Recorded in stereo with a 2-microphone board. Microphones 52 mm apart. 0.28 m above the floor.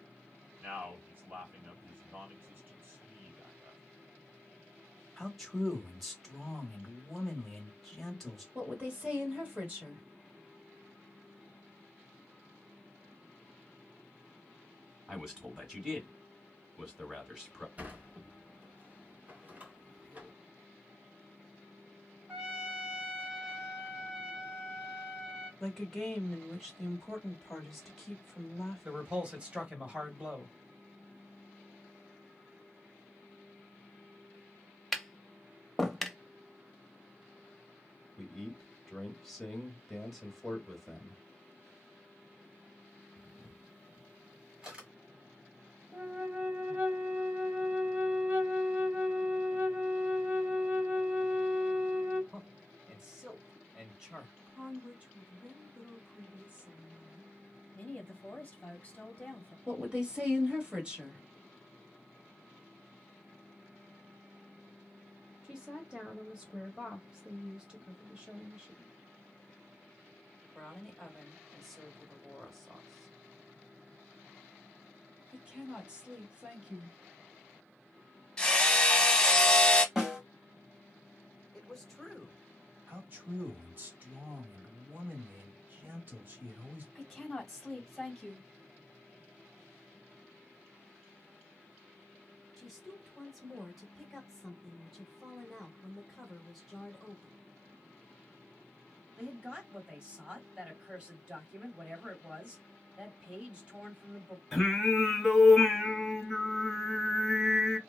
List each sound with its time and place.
0.6 s a man speaking: 45° right (ahead or behind), 1.3 m
5.2 s a man speaking: centre (ahead or behind), 1.0 m
8.6 s a woman speaking: 30° right (ahead or behind), 1.4 m
15.1 s a man speaking: 10° right (ahead or behind), 1.4 m
17.8 s a sliding door: 35° right (ahead or behind), 1.0 m
22.3 s a trumpet: 25° right (ahead or behind), 1.6 m
25.6 s a woman speaking: centre (ahead or behind), 1.1 m
28.9 s a man speaking: 25° right (ahead or behind), 1.4 m
34.9 s tapping: centre (ahead or behind), 0.5 m
38.2 s a man speaking: centre (ahead or behind), 1.0 m
43.2 s a camera shutter: 20° right (ahead or behind), 1.4 m
45.9 s a flute: 40° right (ahead or behind), 0.7 m
52.3 s a man speaking: 10° right (ahead or behind), 1.0 m
54.4 s a woman speaking: 30° right (ahead or behind), 1.3 m
57.8 s a woman speaking: 25° left (ahead or behind), 1.3 m
59.7 s a woman speaking: 20° right (ahead or behind), 1.0 m
65.4 s a woman speaking: 15° right (ahead or behind), 1.1 m
70.5 s a woman speaking: centre (ahead or behind), 1.1 m
75.3 s a woman speaking: 25° right (ahead or behind), 1.3 m
78.4 s hammering: 15° left (ahead or behind), 0.6 m
80.0 s a snare drum: 10° right (ahead or behind), 0.9 m
81.5 s a man speaking: 5° left (ahead or behind), 1.0 m
82.9 s a man speaking: 40° right (ahead or behind), 1.3 m
87.0 s a woman speaking: centre (ahead or behind), 1.7 m
92.6 s a woman speaking: centre (ahead or behind), 1.0 m
99.2 s a woman speaking: 20° right (ahead or behind), 1.3 m
104.5 s singing: centre (ahead or behind), 1.2 m